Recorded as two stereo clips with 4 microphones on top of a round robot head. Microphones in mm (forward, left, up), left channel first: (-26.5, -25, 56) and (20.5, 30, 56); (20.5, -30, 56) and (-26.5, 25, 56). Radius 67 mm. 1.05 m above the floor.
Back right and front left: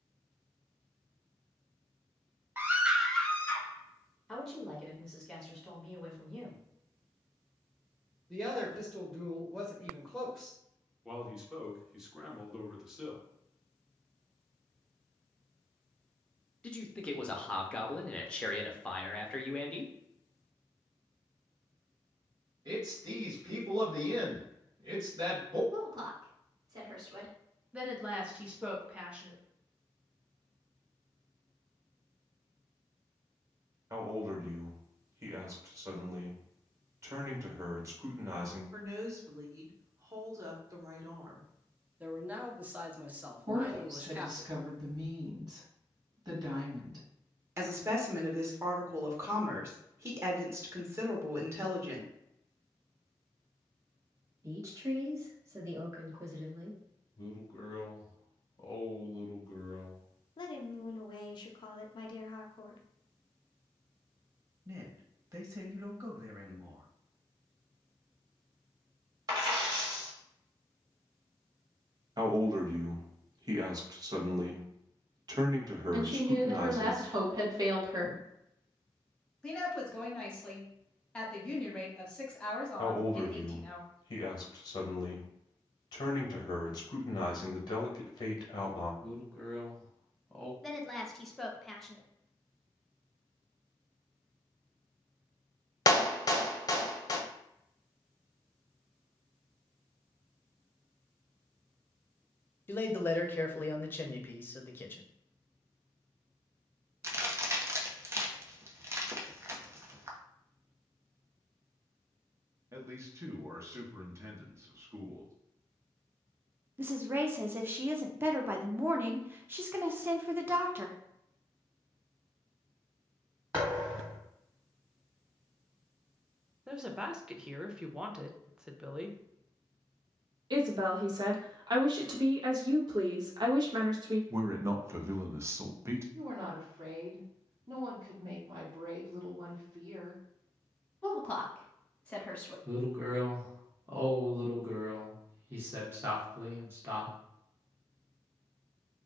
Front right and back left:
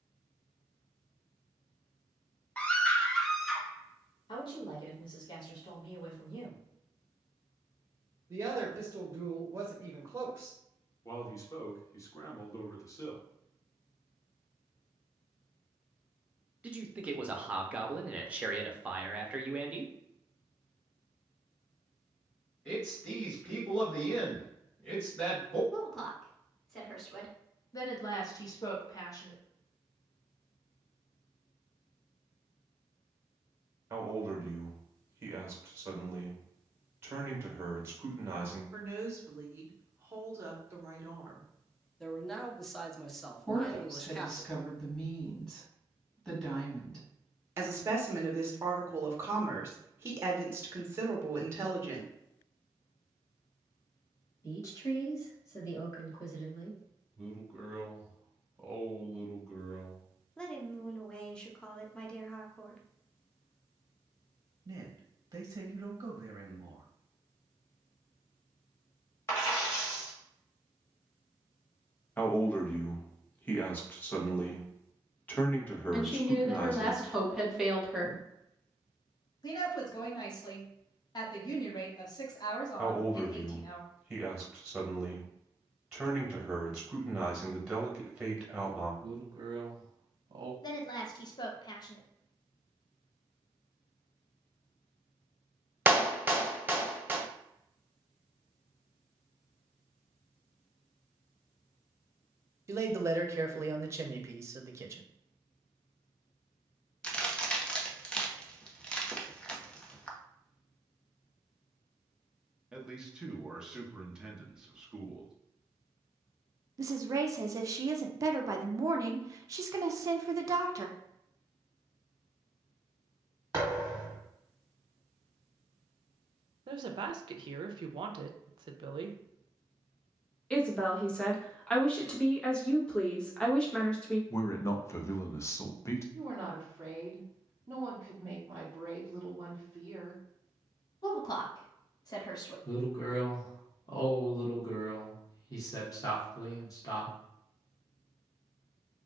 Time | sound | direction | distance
2.6 | a scream | 10° left | 0.7 m
4.3 | a woman speaking | 45° right | 1.3 m
8.3 | a woman speaking | 135° left | 0.8 m
11.1 | a man speaking | 30° right | 1.0 m
16.6 | a man speaking | 175° left | 0.7 m
22.6 | a man speaking | 35° left | 1.7 m
25.7 | a woman speaking | 35° left | 1.3 m
27.7 | a woman speaking | 25° right | 0.8 m
33.9 | a man speaking | 85° left | 1.3 m
38.7 | a woman speaking | 85° left | 1.1 m
42.0 | a man speaking | 30° left | 0.7 m
43.5 | a woman speaking | 30° left | 1.8 m
47.6 | a woman speaking | 90° left | 1.0 m
54.4 | a woman speaking | straight ahead | 1.2 m
57.2 | a man speaking | 155° right | 0.9 m
60.4 | a woman speaking | 125° right | 0.6 m
64.7 | a man speaking | 95° left | 1.3 m
69.3 | a dropped coin | 10° left | 1.3 m
72.2 | a man speaking | 20° left | 0.8 m
75.9 | a woman speaking | 45° left | 1.2 m
79.4 | a woman speaking | 55° right | 1.1 m
82.8 | a man speaking | 145° right | 0.8 m
89.0 | a man speaking | 140° left | 0.7 m
90.6 | a woman speaking | 45° right | 0.7 m
95.9 | a clap | 165° right | 0.7 m
102.7 | a man speaking | 175° left | 0.6 m
107.0 | a crack | 20° left | 0.8 m
112.7 | a man speaking | 55° left | 0.9 m
116.8 | a woman speaking | 105° left | 0.5 m
123.5 | a thud | 95° left | 0.9 m
126.7 | a woman speaking | 130° left | 0.5 m
130.5 | a woman speaking | 25° left | 0.8 m
134.3 | a man speaking | straight ahead | 0.5 m
136.1 | a woman speaking | 75° left | 1.0 m
141.0 | a woman speaking | 60° right | 1.0 m
142.7 | a man speaking | 10° right | 1.0 m